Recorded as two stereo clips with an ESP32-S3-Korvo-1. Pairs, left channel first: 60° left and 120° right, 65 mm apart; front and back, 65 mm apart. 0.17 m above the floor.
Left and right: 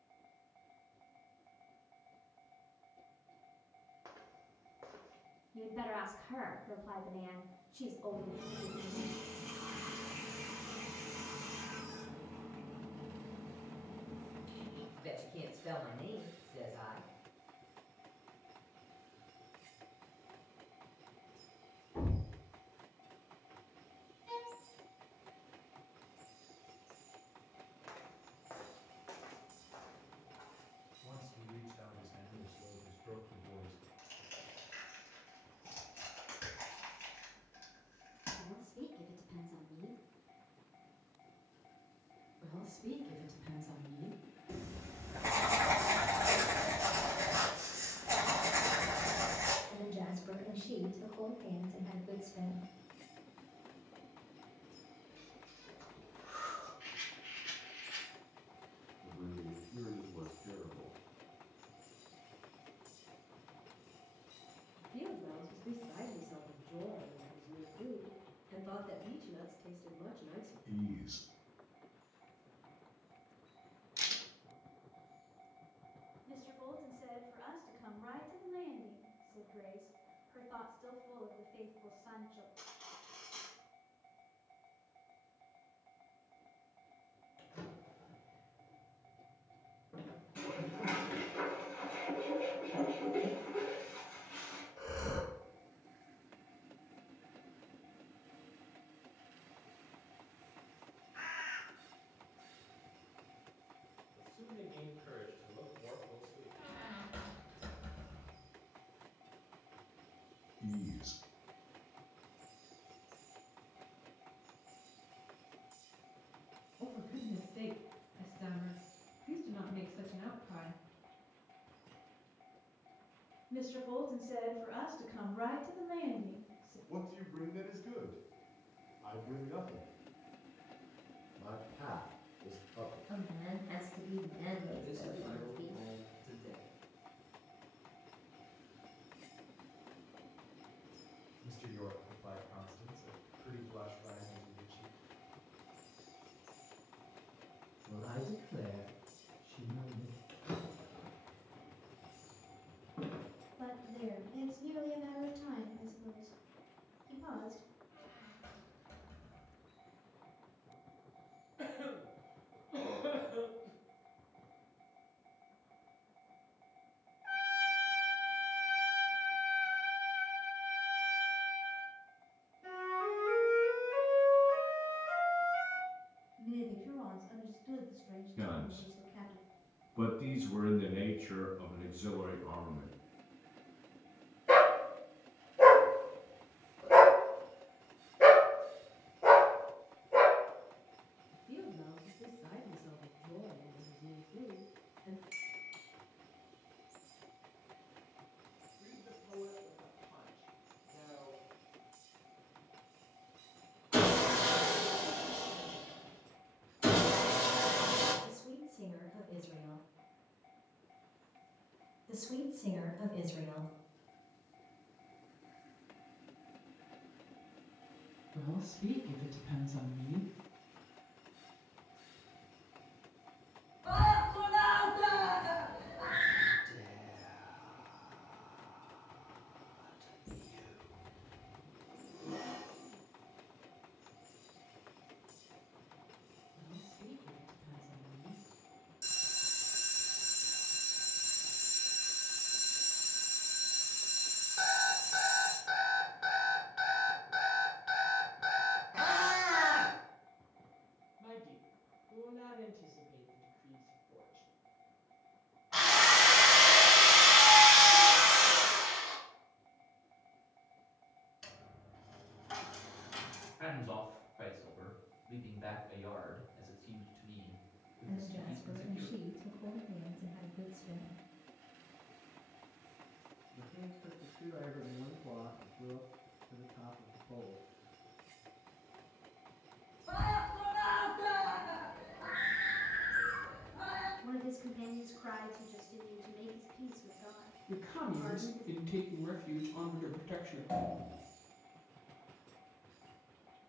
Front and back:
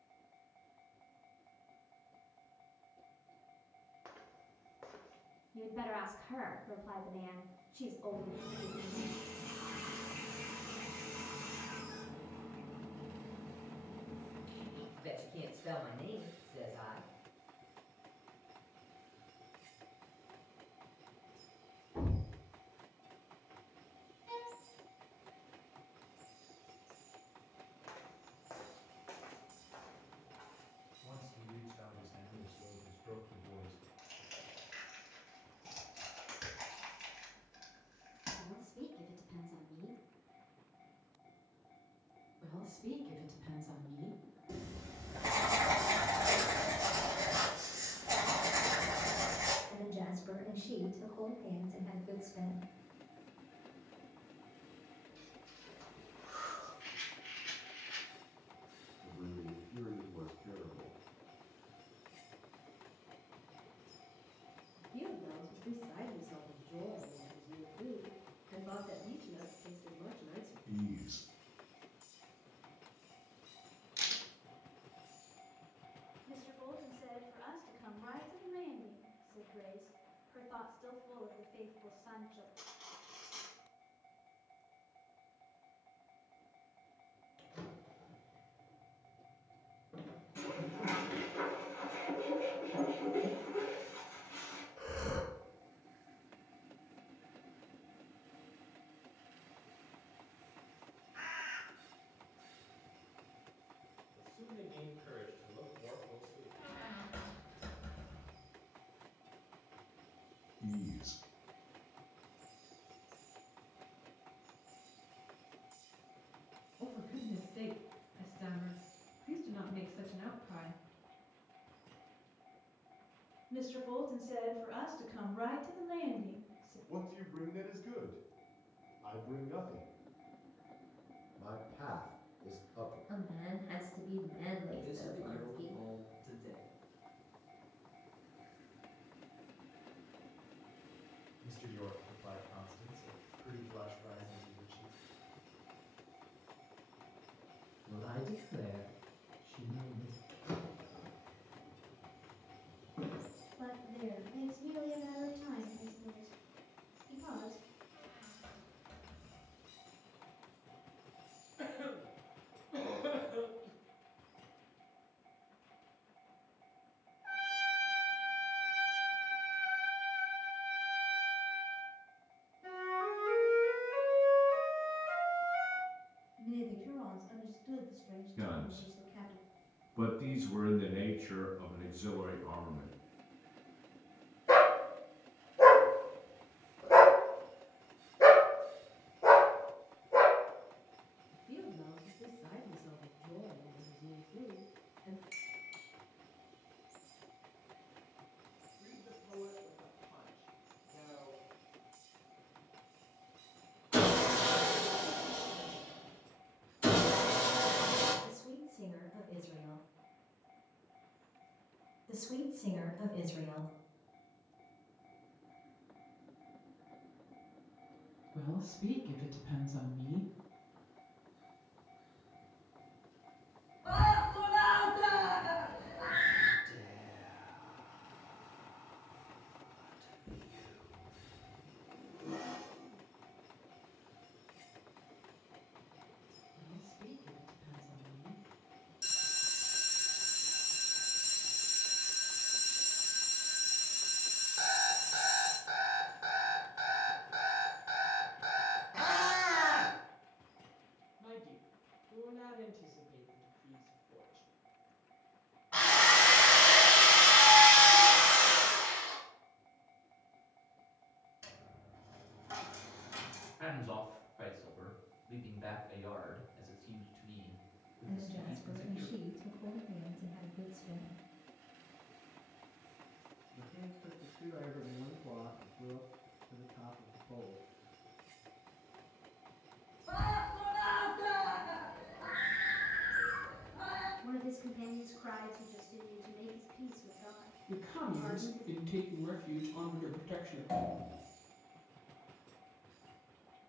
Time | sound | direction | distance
4.0 | footsteps | 130° right | 0.6 m
5.5 | a woman speaking | 25° right | 1.7 m
8.1 | a running tap | 60° left | 1.6 m
15.0 | a man speaking | 155° left | 1.8 m
21.9 | a thud | 110° left | 0.8 m
24.3 | a violin | 165° left | 1.3 m
27.9 | footsteps | 30° right | 0.7 m
31.0 | a man speaking | 155° left | 1.6 m
34.0 | crushing | 95° left | 1.3 m
38.4 | a woman speaking | 45° left | 1.3 m
42.4 | a woman speaking | 135° left | 1.4 m
44.5 | writing | 160° right | 0.5 m
49.7 | a woman speaking | 5° right | 1.5 m
55.1 | breathing | 40° left | 1.7 m
56.8 | a rattle | 65° right | 1.1 m
59.0 | a man speaking | 25° left | 1.4 m
64.8 | a woman speaking | straight ahead | 1.4 m
70.7 | a man speaking | 150° left | 1.7 m
74.0 | a crack | 145° right | 0.6 m
76.2 | a woman speaking | 150° right | 1.0 m
82.6 | cutlery clinking | 115° left | 0.6 m
87.4 | a drawer | 105° left | 0.9 m
90.3 | dishes clattering | 5° left | 0.9 m
94.8 | breathing | 70° left | 1.1 m
101.1 | a bird | 120° left | 1.0 m
104.1 | a man speaking | 60° left | 1.9 m
106.6 | a squeak | 60° right | 0.7 m
110.6 | a man speaking | 5° right | 1.8 m
116.8 | a woman speaking | 80° left | 1.1 m
123.5 | a woman speaking | 90° left | 1.4 m
126.9 | a man speaking | 150° left | 1.1 m
131.4 | a man speaking | 55° left | 2.0 m
133.1 | a woman speaking | 95° right | 1.7 m
134.8 | a man speaking | 10° left | 1.8 m
141.4 | a man speaking | 60° right | 1.3 m
147.9 | a woman speaking | 165° left | 1.6 m
150.3 | a drawer | 10° left | 0.6 m
153.6 | a woman speaking | 170° left | 1.1 m
157.9 | a squeak | 105° left | 0.9 m
161.6 | a cough | 70° left | 1.2 m
167.2 | a trumpet | 25° left | 1.7 m
172.6 | a flute | 150° left | 2.0 m
176.4 | a woman speaking | 95° left | 1.3 m
178.4 | a man speaking | 170° right | 1.2 m
184.5 | a dog barking | 10° right | 1.0 m
191.3 | a woman speaking | 40° left | 1.8 m
195.3 | a chime | 65° right | 0.6 m
198.8 | a woman speaking | 30° right | 1.0 m
203.9 | sawing | 25° left | 1.6 m
208.2 | a woman speaking | straight ahead | 1.8 m
212.1 | a woman speaking | 50° right | 1.0 m
218.3 | a woman speaking | 45° left | 1.9 m
223.8 | a scream | 55° right | 1.1 m
226.7 | whispering | 135° left | 1.7 m
231.6 | a zipper | 45° left | 2.0 m
236.5 | a woman speaking | 60° left | 1.8 m
239.0 | a bell | 100° left | 0.9 m
244.6 | an alarm clock | 160° left | 0.8 m
248.9 | a cat meowing | 75° right | 0.5 m
251.2 | a woman speaking | 75° left | 1.2 m
255.7 | a drill | 30° right | 0.7 m
261.4 | a dropped coin | 145° left | 0.7 m
263.6 | a man speaking | 80° left | 1.6 m
268.1 | a woman speaking | 115° right | 1.7 m
273.5 | a man speaking | 155° right | 1.6 m
280.1 | a scream | 45° left | 1.4 m
284.2 | a woman speaking | straight ahead | 1.3 m
287.7 | a man speaking | 65° left | 1.2 m
290.7 | a pop | 80° left | 1.2 m